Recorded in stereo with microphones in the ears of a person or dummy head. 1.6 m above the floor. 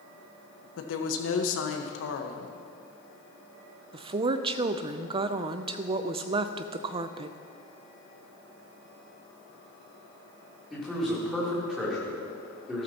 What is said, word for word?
But there was no sign of Tara. The four children got on to what was left of the carpet. He proves a perfect treasure.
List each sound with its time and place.
0.8 s a woman speaking: 75° left (ahead or behind), 1.2 m
3.9 s a woman speaking: 30° right (ahead or behind), 0.5 m
10.7 s a man speaking: 5° right (ahead or behind), 3 m